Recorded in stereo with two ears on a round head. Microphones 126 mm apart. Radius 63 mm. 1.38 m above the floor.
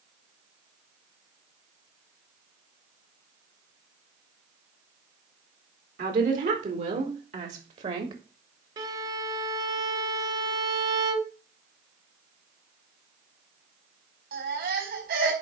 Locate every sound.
6.0 s a woman speaking: 65° right (ahead or behind), 3 m; by 8.2 s 45° right (ahead or behind), 2 m
8.8 s a violin: 25° right (ahead or behind), 1.1 m
14.3 s a baby crying: 75° right (ahead or behind), 4.5 m